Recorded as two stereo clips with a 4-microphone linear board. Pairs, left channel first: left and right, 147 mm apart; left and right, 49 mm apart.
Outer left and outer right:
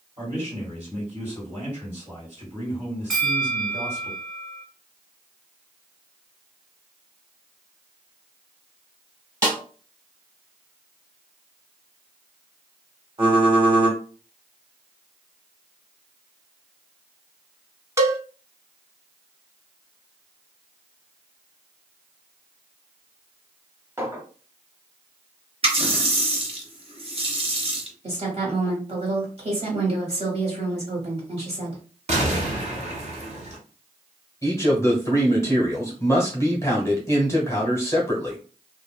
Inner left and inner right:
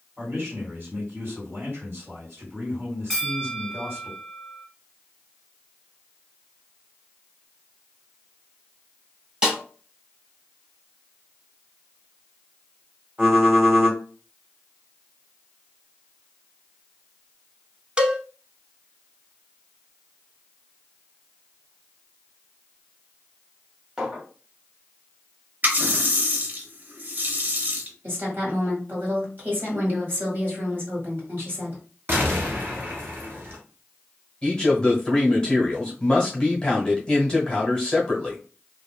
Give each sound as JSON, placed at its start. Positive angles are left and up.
{"t": 0.2, "sound": "a man speaking", "side_deg": -45, "distance_m": 2.0}
{"t": 3.1, "sound": "a bell", "side_deg": 5, "distance_m": 1.0}
{"t": 9.4, "sound": "a snare drum", "side_deg": -20, "distance_m": 1.8}
{"t": 13.2, "sound": "typing on a keyboard", "side_deg": -40, "distance_m": 1.5}
{"t": 18.0, "sound": "a cowbell", "side_deg": -20, "distance_m": 0.5}
{"t": 24.0, "sound": "a clink", "side_deg": -15, "distance_m": 1.0}
{"t": 25.6, "sound": "a running tap", "side_deg": -40, "distance_m": 0.7}
{"t": 28.0, "sound": "a woman speaking", "side_deg": -45, "distance_m": 1.6}
{"t": 32.1, "sound": "an explosion", "side_deg": -50, "distance_m": 1.2}
{"t": 34.4, "sound": "a man speaking", "side_deg": 20, "distance_m": 1.2}